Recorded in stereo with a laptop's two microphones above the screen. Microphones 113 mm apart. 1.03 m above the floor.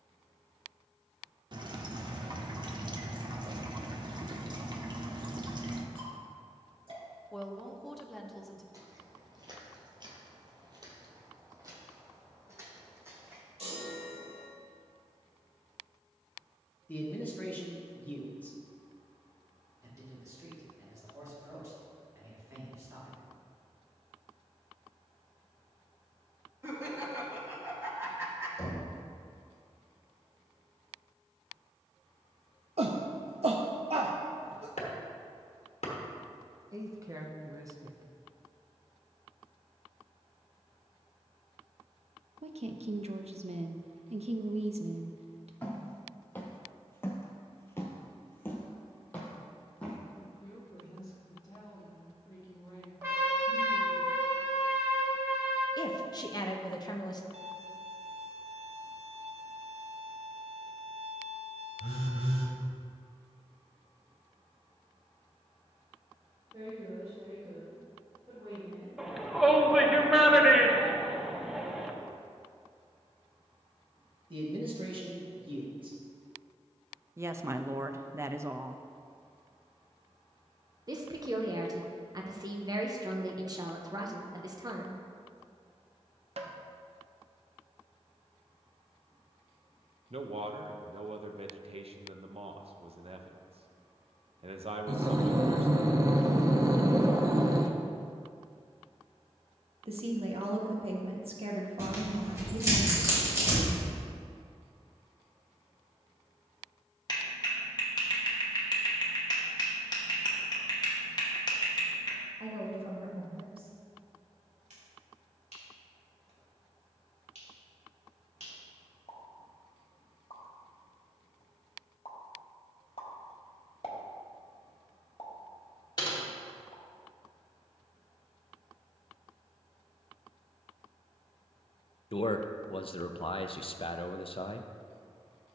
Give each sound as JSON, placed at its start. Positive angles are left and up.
{"t": 1.5, "sound": "dripping", "side_deg": -45, "distance_m": 0.8}
{"t": 6.0, "sound": "ticking", "side_deg": -55, "distance_m": 2.5}
{"t": 7.3, "sound": "a woman speaking", "side_deg": 0, "distance_m": 1.2}
{"t": 8.7, "sound": "footsteps", "side_deg": -30, "distance_m": 1.5}
{"t": 13.6, "sound": "a chime", "side_deg": -70, "distance_m": 2.0}
{"t": 16.9, "sound": "a man speaking", "side_deg": 15, "distance_m": 1.1}
{"t": 19.8, "sound": "a man speaking", "side_deg": -25, "distance_m": 2.0}
{"t": 26.6, "sound": "laughter", "side_deg": -20, "distance_m": 2.5}
{"t": 28.6, "sound": "knocking", "side_deg": 30, "distance_m": 2.0}
{"t": 32.8, "sound": "a shout", "side_deg": -65, "distance_m": 0.6}
{"t": 34.8, "sound": "chopping", "side_deg": 80, "distance_m": 1.3}
{"t": 36.7, "sound": "a man speaking", "side_deg": -30, "distance_m": 0.9}
{"t": 42.4, "sound": "a woman speaking", "side_deg": -70, "distance_m": 0.6}
{"t": 45.6, "sound": "footsteps", "side_deg": 10, "distance_m": 1.8}
{"t": 50.1, "sound": "a woman speaking", "side_deg": 35, "distance_m": 2.0}
{"t": 53.0, "sound": "a trumpet", "side_deg": -20, "distance_m": 1.3}
{"t": 55.8, "sound": "a woman speaking", "side_deg": 40, "distance_m": 0.6}
{"t": 57.3, "sound": "a violin", "side_deg": -75, "distance_m": 0.5}
{"t": 61.8, "sound": "a phone buzzing", "side_deg": -60, "distance_m": 1.5}
{"t": 66.5, "sound": "a woman speaking", "side_deg": -35, "distance_m": 3.0}
{"t": 69.0, "sound": "a shout", "side_deg": -5, "distance_m": 1.5}
{"t": 74.3, "sound": "a man speaking", "side_deg": -45, "distance_m": 1.3}
{"t": 77.2, "sound": "a woman speaking", "side_deg": -25, "distance_m": 0.5}
{"t": 80.9, "sound": "a woman speaking", "side_deg": -35, "distance_m": 0.7}
{"t": 86.4, "sound": "tapping", "side_deg": -65, "distance_m": 0.8}
{"t": 90.1, "sound": "a man speaking", "side_deg": -60, "distance_m": 0.7}
{"t": 94.9, "sound": "breathing", "side_deg": -30, "distance_m": 0.8}
{"t": 99.8, "sound": "a woman speaking", "side_deg": -60, "distance_m": 1.4}
{"t": 101.8, "sound": "tearing paper", "side_deg": -25, "distance_m": 1.9}
{"t": 107.1, "sound": "a clap", "side_deg": 40, "distance_m": 1.0}
{"t": 112.4, "sound": "a woman speaking", "side_deg": -55, "distance_m": 1.4}
{"t": 114.7, "sound": "a finger snap", "side_deg": -75, "distance_m": 2.0}
{"t": 119.1, "sound": "a pop", "side_deg": 60, "distance_m": 1.2}
{"t": 126.0, "sound": "typing on a keyboard", "side_deg": 40, "distance_m": 1.5}
{"t": 132.1, "sound": "a man speaking", "side_deg": 55, "distance_m": 0.5}